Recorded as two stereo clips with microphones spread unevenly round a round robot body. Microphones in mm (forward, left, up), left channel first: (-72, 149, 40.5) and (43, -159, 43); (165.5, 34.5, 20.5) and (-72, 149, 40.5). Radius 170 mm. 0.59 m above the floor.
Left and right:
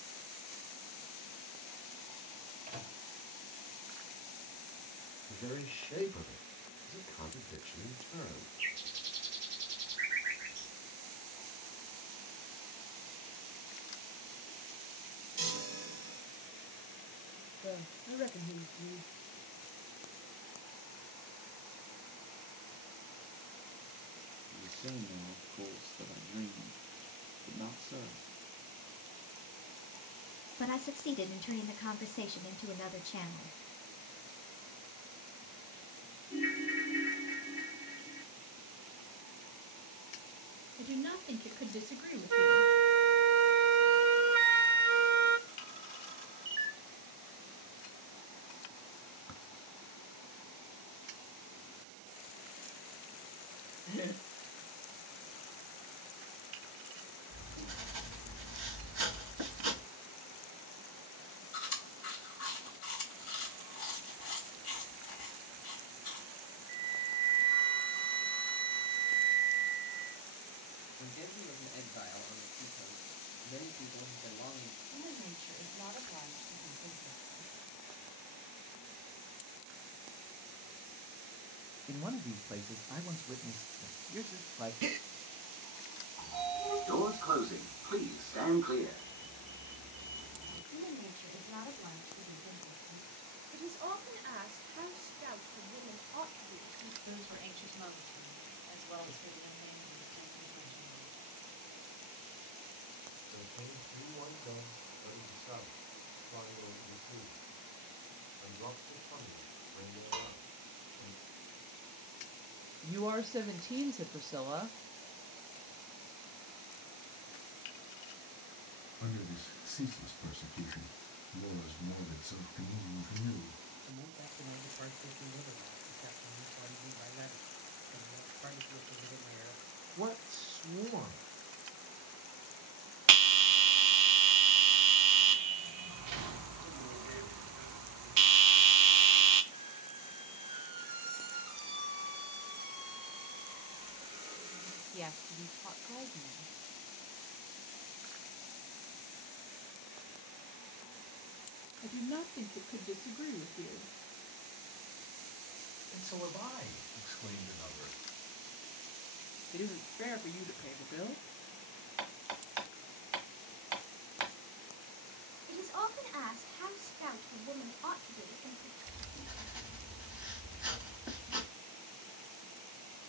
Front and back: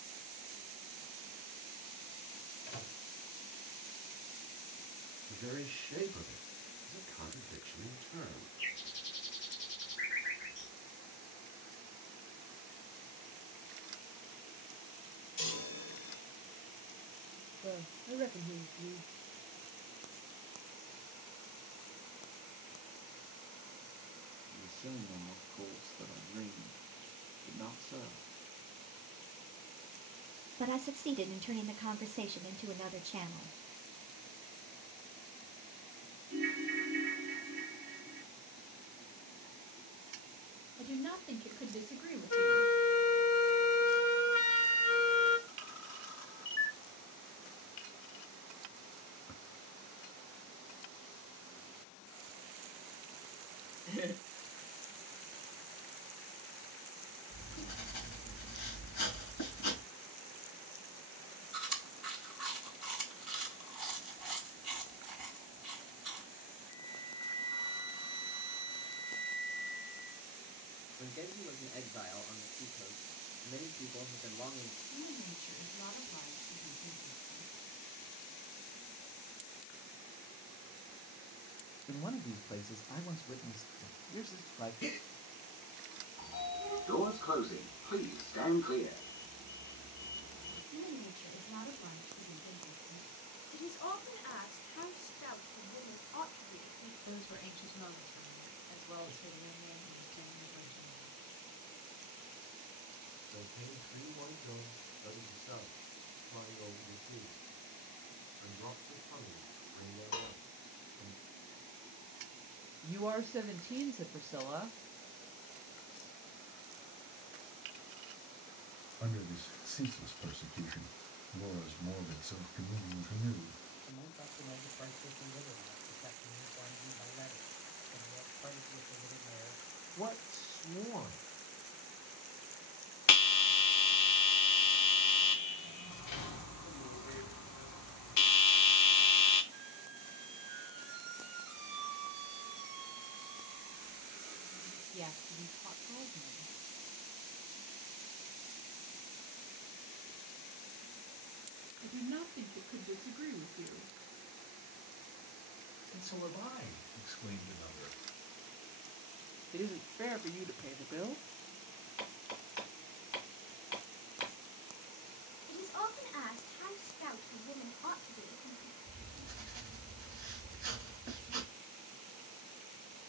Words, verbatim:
The very shape of it is a contradiction in terms. Well, I reckon he was blue. You say now, of course, that I dreamed, but not so. But I succeeded in turning the conversation into another channel. I do not think it could disagree with you. When Genji was in exile on the seacoast, many people have been longing. Human nature is not obliged to think as they think. In one of these places, I once witnessed the fiercest fight. Doors closing. Please stand clear. Human nature is not obliged to think as they think. It is often asked how stout a woman ought to be. These clues were ancient Mogaton, as well as for the young man who was ten years my junior. There came three white doves out of the south, flying over the sea, and drops of honey bring their love. And you are seventeen, said Priscilla. Under this ceaseless persecution, Laura's morbid self-demeaning was renewed. I moved back to Nova Crisis in Little Rock this afternoon to undo my letter, and I have parted with the little mare. What swarm? He asked to be taught gardening. I do not think it could disagree with you. And so have I, exclaimed another. It isn't fair for you to pay the bill. It is often asked how stout a woman ought to be in...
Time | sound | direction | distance
2.7 | a microwave | 15° right | 1.2 m
5.3 | a man speaking | 175° left | 1.3 m
8.6 | a bird | 50° right | 1.6 m
15.4 | a chime | 40° right | 2.5 m
17.6 | a woman speaking | 110° left | 0.6 m
24.5 | a man speaking | 125° right | 0.8 m
30.6 | a woman speaking | 100° left | 0.6 m
36.3 | a ringtone | straight behind | 1.1 m
40.8 | a woman speaking | 110° right | 1.1 m
42.3 | a flute | 40° right | 0.8 m
45.5 | a camera shutter | 5° right | 2 m
49.3 | tapping | 110° right | 0.9 m
53.9 | laughter | 50° left | 1.1 m
57.3 | writing | 20° right | 2.5 m
61.5 | chewing | 65° left | 1.9 m
66.7 | a flute | 130° right | 0.6 m
71.0 | a man speaking | 50° left | 1.3 m
74.9 | a woman speaking | 10° right | 3.5 m
81.9 | a man speaking | 5° left | 0.7 m
84.8 | a gasp | 75° right | 0.8 m
86.2 | a sliding door | 55° right | 2.5 m
90.7 | a woman speaking | 20° right | 3 m
93.5 | a woman speaking | 10° right | 1.0 m
97.0 | a woman speaking | 30° right | 3 m
103.3 | a man speaking | 5° right | 3 m
110.1 | dishes clattering | 20° right | 3 m
112.8 | a woman speaking | 125° right | 0.6 m
119.0 | a man speaking | 60° left | 2 m
123.9 | a man speaking | 95° right | 1.3 m
130.0 | a man speaking | 90° right | 1.0 m
133.1 | a bell | 35° right | 0.7 m
139.5 | a squeak | 145° right | 0.5 m
144.9 | a woman speaking | 165° right | 0.7 m
151.8 | a woman speaking | 175° right | 0.8 m
155.9 | a man speaking | 15° left | 2.5 m
159.5 | a woman speaking | 70° left | 0.9 m
162.0 | hammering | 70° right | 1.6 m
165.5 | a woman speaking | 45° right | 1.2 m
168.9 | writing | 155° right | 1.3 m